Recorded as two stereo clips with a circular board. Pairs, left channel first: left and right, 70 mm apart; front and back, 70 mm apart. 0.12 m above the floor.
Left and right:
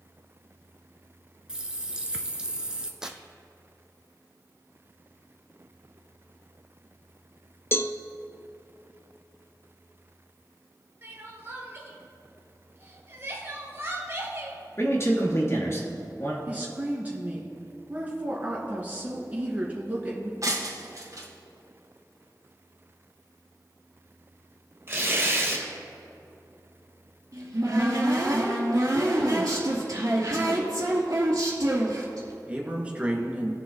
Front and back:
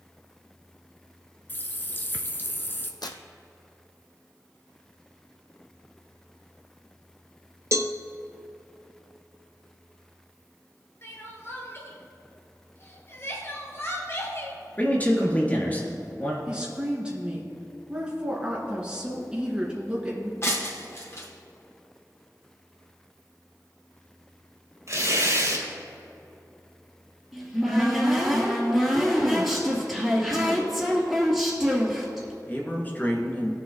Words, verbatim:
Bring me two complete dinners. One. He screamed to me, "Wherefore art thou so eager to look at me?" Stift, Heizung und Stift. Abram straightened and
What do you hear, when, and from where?
1.5 s a running tap: 25° right, 0.9 m
3.0 s tearing paper: 10° right, 0.8 m
7.7 s a cowbell: 140° left, 0.5 m
11.0 s crying: 45° right, 1.7 m
14.8 s a man speaking: 60° left, 2.5 m
16.5 s a woman speaking: 120° right, 1.5 m
20.4 s breaking glass: 50° right, 2.5 m
24.9 s tearing paper: 145° right, 2.5 m
27.3 s a cupboard door: 90° right, 2.5 m
32.5 s a man speaking: 35° right, 1.6 m